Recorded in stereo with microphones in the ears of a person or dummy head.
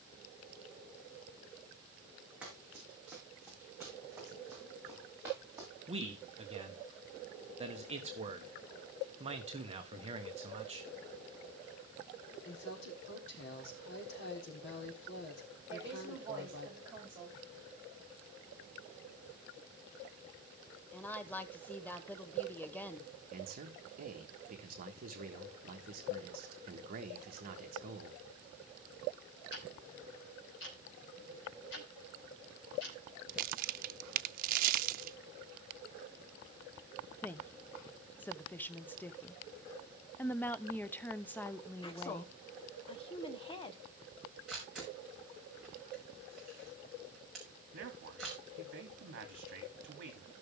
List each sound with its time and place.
2.4 s running footsteps: 10° right (ahead or behind), 5.5 m; by 5.7 s 15° right (ahead or behind), 8.5 m
5.9 s a man speaking: 30° right (ahead or behind), 1.4 m
12.4 s a woman speaking: 70° left (ahead or behind), 4 m
15.7 s a woman speaking: 20° right (ahead or behind), 8.5 m
20.9 s a woman speaking: 10° left (ahead or behind), 1.3 m
23.3 s a man speaking: 45° right (ahead or behind), 1.6 m
29.5 s ticking: 65° left (ahead or behind), 3 m
33.3 s a crack: 45° right (ahead or behind), 0.6 m
37.2 s a woman speaking: 5° left (ahead or behind), 0.5 m
41.8 s a woman speaking: 25° left (ahead or behind), 1.3 m
44.5 s a camera shutter: centre (ahead or behind), 6 m
47.7 s a man speaking: 55° right (ahead or behind), 3 m